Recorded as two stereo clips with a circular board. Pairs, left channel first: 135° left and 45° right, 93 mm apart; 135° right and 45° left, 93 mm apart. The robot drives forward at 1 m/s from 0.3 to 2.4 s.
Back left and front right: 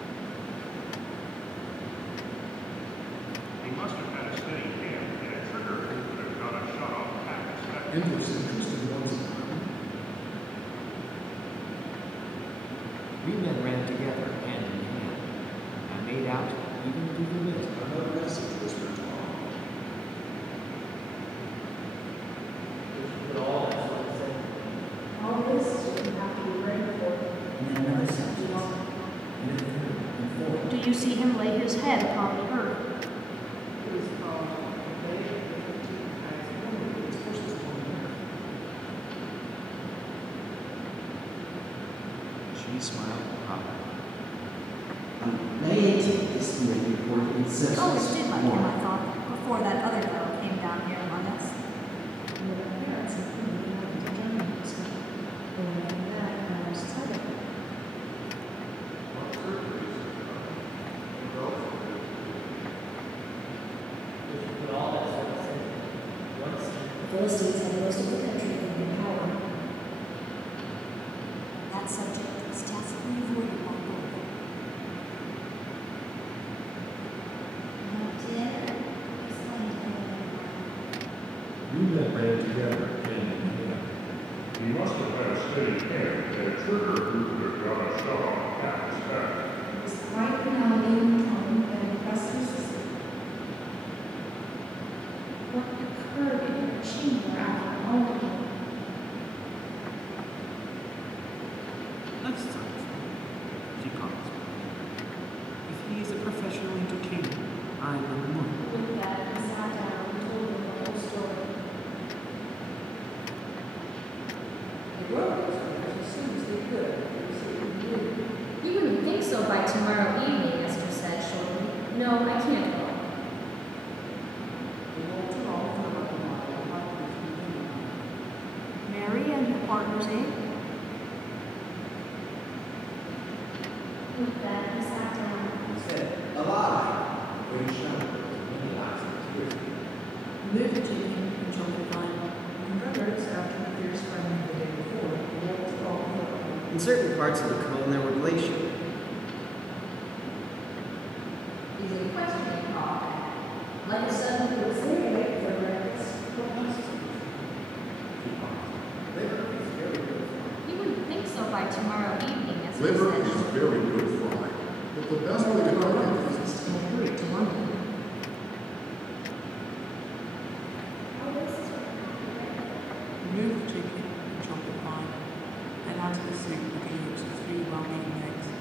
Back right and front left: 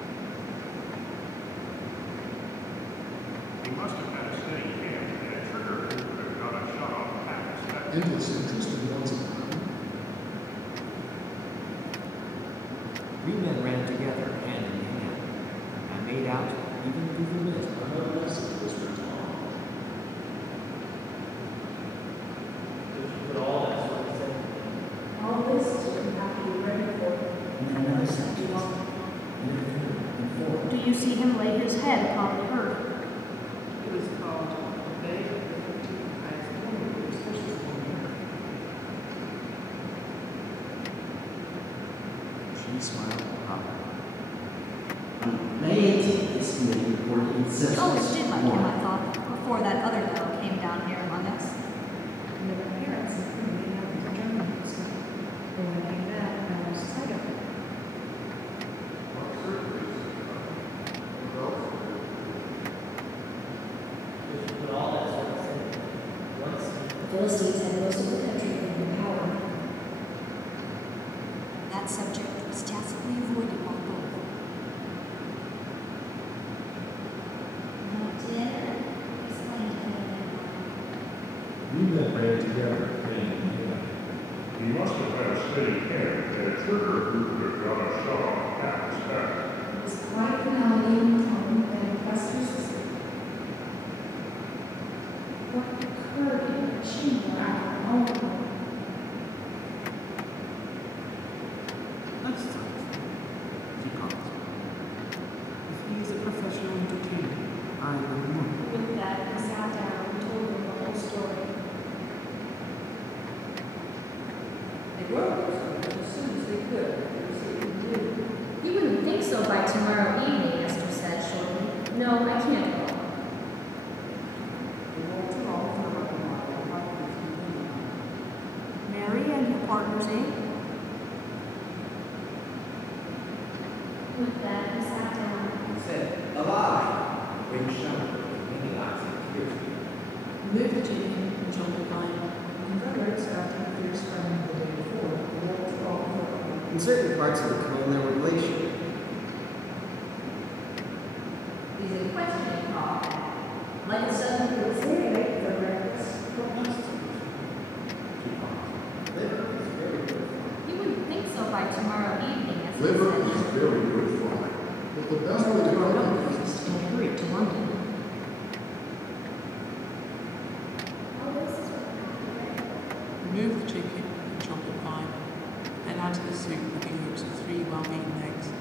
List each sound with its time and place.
3.6 s a man speaking: 160° right, 1.5 m
7.9 s a man speaking: 70° left, 2 m
13.2 s a man speaking: 80° left, 1.1 m
17.8 s a man speaking: 45° left, 3 m
22.9 s a man speaking: 55° right, 4 m
25.2 s a woman speaking: 170° left, 4 m
27.6 s a man speaking: 105° right, 3 m
30.7 s a woman speaking: 120° right, 1.2 m
33.8 s a woman speaking: 45° right, 1.6 m
36.6 s a man speaking: 140° right, 4 m
42.5 s a man speaking: 125° right, 1.1 m
45.2 s a man speaking: 15° right, 1.9 m
47.7 s a woman speaking: 75° right, 1.2 m
52.4 s a woman speaking: 30° right, 2.5 m
59.1 s a man speaking: 85° right, 1.8 m
64.3 s a man speaking: straight ahead, 3.5 m
67.0 s a woman speaking: straight ahead, 4.5 m
71.7 s a woman speaking: 140° left, 1.2 m
77.8 s a woman speaking: 85° right, 4.5 m
81.7 s a man speaking: 100° right, 1.8 m
84.6 s a man speaking: straight behind, 3.5 m
89.7 s a woman speaking: 125° right, 4.5 m
95.5 s a woman speaking: 140° right, 3.5 m
102.2 s a man speaking: 135° right, 1.4 m
108.6 s a woman speaking: 135° left, 3.5 m
115.0 s a woman speaking: 20° right, 3.5 m
118.6 s a woman speaking: 5° right, 2 m
124.9 s a woman speaking: 90° right, 1.9 m
128.9 s a woman speaking: 20° left, 1.1 m
134.1 s a woman speaking: 175° right, 4 m
135.6 s a man speaking: 160° left, 3.5 m
140.4 s a woman speaking: 175° right, 1.8 m
142.6 s a woman speaking: 30° left, 2.5 m
145.3 s a woman speaking: 45° left, 2.5 m
146.7 s a man speaking: 50° left, 1.7 m
151.8 s a woman speaking: 105° left, 2.5 m
154.5 s a woman speaking: 150° left, 2.5 m
156.5 s a man speaking: 5° left, 3.5 m
159.1 s a man speaking: 160° right, 3 m
160.7 s a woman speaking: 20° left, 1.1 m
162.8 s a man speaking: 140° right, 2.5 m
165.4 s a woman speaking: 30° right, 1.3 m
171.1 s a woman speaking: straight ahead, 3 m
173.2 s a woman speaking: 55° right, 1.1 m